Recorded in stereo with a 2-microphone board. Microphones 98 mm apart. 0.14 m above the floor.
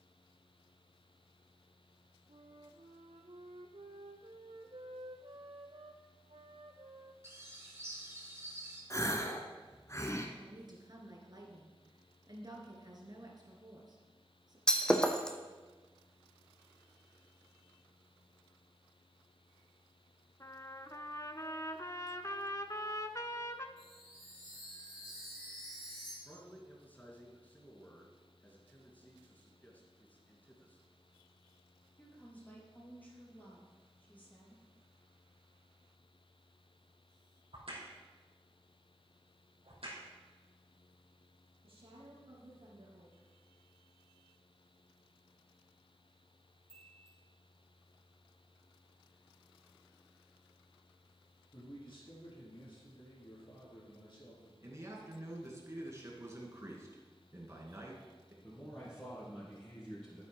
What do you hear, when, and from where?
2.3 s a flute: 65° right (ahead or behind), 0.9 m
7.2 s a bird: 25° right (ahead or behind), 1.9 m
8.9 s a gasp: 30° left (ahead or behind), 0.9 m
10.4 s a woman speaking: 45° right (ahead or behind), 2.0 m
14.7 s breaking glass: 10° left (ahead or behind), 0.9 m
20.4 s a trumpet: 35° left (ahead or behind), 0.6 m
23.8 s a chime: 65° left (ahead or behind), 5 m
26.2 s a man speaking: 20° left (ahead or behind), 2 m
32.0 s a woman speaking: 20° left (ahead or behind), 3.5 m
37.5 s a crack: 75° right (ahead or behind), 3.5 m
41.6 s a woman speaking: 70° right (ahead or behind), 3.5 m
46.7 s a chime: 25° left (ahead or behind), 3.5 m
51.5 s a man speaking: 60° left (ahead or behind), 4 m
54.6 s a man speaking: 30° right (ahead or behind), 2 m
58.4 s a man speaking: 15° left (ahead or behind), 3.5 m